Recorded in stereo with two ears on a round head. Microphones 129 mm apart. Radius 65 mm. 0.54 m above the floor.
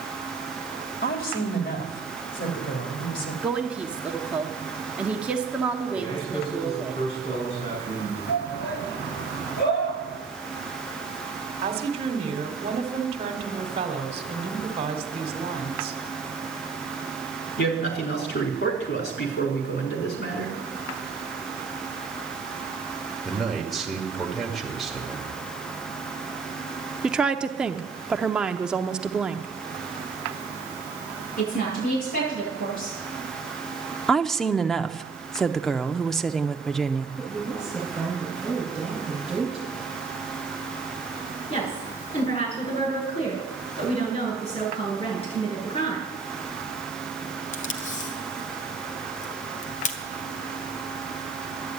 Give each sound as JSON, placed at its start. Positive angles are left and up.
{"t": 1.0, "sound": "a woman speaking", "side_deg": 70, "distance_m": 3.0}
{"t": 3.4, "sound": "a woman speaking", "side_deg": -10, "distance_m": 1.3}
{"t": 6.0, "sound": "a man speaking", "side_deg": 45, "distance_m": 5.5}
{"t": 8.3, "sound": "a shout", "side_deg": 85, "distance_m": 10.0}
{"t": 11.6, "sound": "a woman speaking", "side_deg": -40, "distance_m": 1.7}
{"t": 17.6, "sound": "a man speaking", "side_deg": 80, "distance_m": 4.0}
{"t": 23.2, "sound": "a man speaking", "side_deg": 0, "distance_m": 1.9}
{"t": 27.0, "sound": "a woman speaking", "side_deg": -5, "distance_m": 0.8}
{"t": 31.4, "sound": "a woman speaking", "side_deg": 65, "distance_m": 9.5}
{"t": 34.1, "sound": "a woman speaking", "side_deg": 0, "distance_m": 0.7}
{"t": 37.2, "sound": "a woman speaking", "side_deg": -5, "distance_m": 7.5}
{"t": 41.5, "sound": "a woman speaking", "side_deg": 45, "distance_m": 7.0}
{"t": 47.5, "sound": "tape being pulled", "side_deg": 55, "distance_m": 1.3}